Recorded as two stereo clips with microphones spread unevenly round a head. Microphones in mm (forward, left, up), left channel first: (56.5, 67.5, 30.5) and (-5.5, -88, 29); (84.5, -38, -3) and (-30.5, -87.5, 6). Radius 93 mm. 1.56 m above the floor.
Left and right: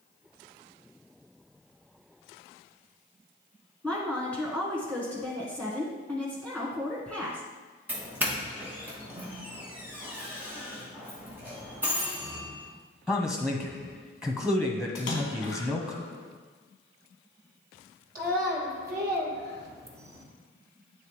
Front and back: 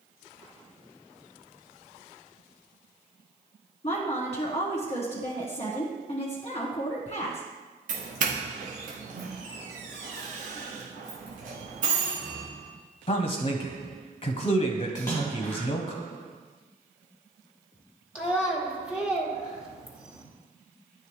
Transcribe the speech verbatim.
My monitor always goes to bed at seven, and it's now quarter past. Thomas Lincoln, concluding that Kentucky was no co-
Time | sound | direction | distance
3.8 | a woman speaking | 30° right | 1.0 m
7.9 | a doorbell | 170° left | 1.1 m
13.1 | a man speaking | 25° right | 0.8 m
14.9 | a splash | 100° left | 1.2 m
18.1 | a child speaking | 80° right | 1.7 m